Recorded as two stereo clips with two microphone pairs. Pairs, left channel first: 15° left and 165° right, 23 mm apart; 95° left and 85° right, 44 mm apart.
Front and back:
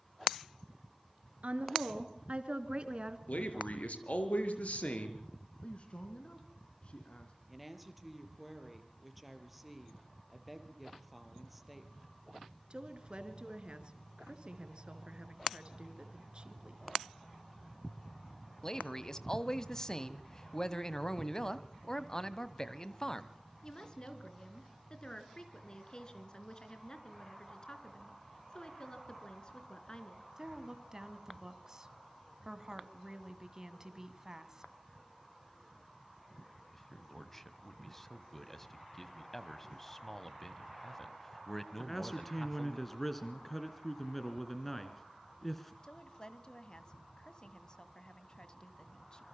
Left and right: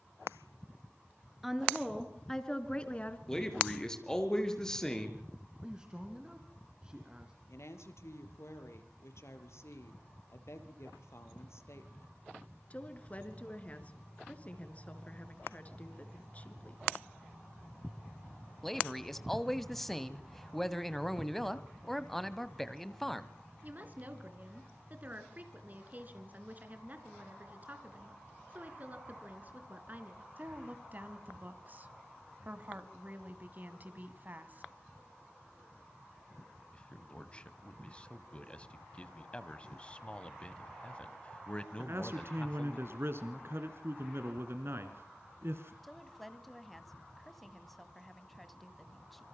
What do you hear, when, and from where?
1.4 s a woman speaking: 170° right, 3.5 m; by 3.2 s 150° left, 2.5 m
3.3 s a man speaking: 15° left, 5 m
5.6 s a man speaking: 15° right, 3 m
7.5 s a woman speaking: 105° left, 4.5 m
12.7 s a woman speaking: 150° left, 3.5 m
18.6 s a man speaking: 15° left, 1.2 m
23.6 s a woman speaking: 35° right, 3 m
30.4 s a woman speaking: 110° right, 1.9 m
36.7 s a man speaking: 70° left, 1.4 m
41.8 s a man speaking: 65° right, 2.5 m
45.8 s a woman speaking: 5° left, 1.7 m